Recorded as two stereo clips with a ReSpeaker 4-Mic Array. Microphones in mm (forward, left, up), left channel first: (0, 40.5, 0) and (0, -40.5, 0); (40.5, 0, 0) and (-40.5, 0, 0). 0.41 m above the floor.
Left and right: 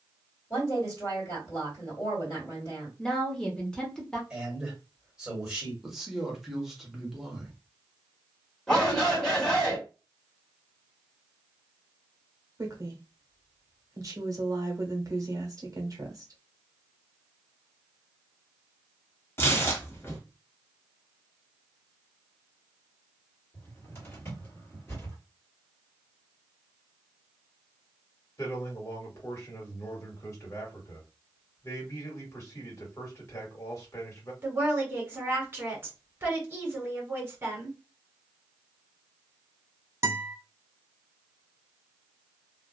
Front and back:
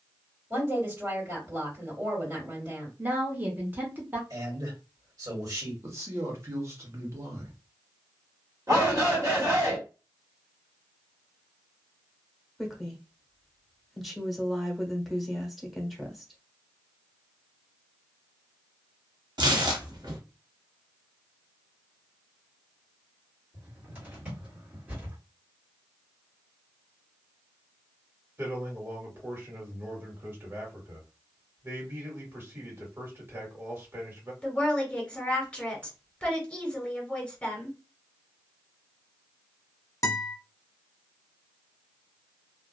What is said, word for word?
One day this dryer got blocked and the ore would not run down. Now he had been tempted back. And so will she. Let's see how it feels to be blind. Quickly, and she was alive with enthusiastic interest. Settling along a portion of the northern coast of Africa, they immediately proceeded to first attack all Spanish vessels. The whirligigs are after it, but it easily avoids them.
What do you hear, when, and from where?
0.5 s a woman speaking: 135° left, 1.9 m
3.0 s a woman speaking: 155° left, 1.0 m
4.3 s a man speaking: 165° right, 1.7 m
5.8 s a man speaking: 175° right, 1.1 m
8.7 s a shout: 170° left, 1.6 m
12.6 s a woman speaking: 90° right, 1.0 m
19.4 s tearing paper: 150° left, 0.9 m
23.5 s a cupboard door: 120° left, 1.6 m
28.4 s a man speaking: 130° left, 1.6 m
34.4 s a woman speaking: 60° right, 1.5 m
40.0 s a guitar: 45° right, 0.8 m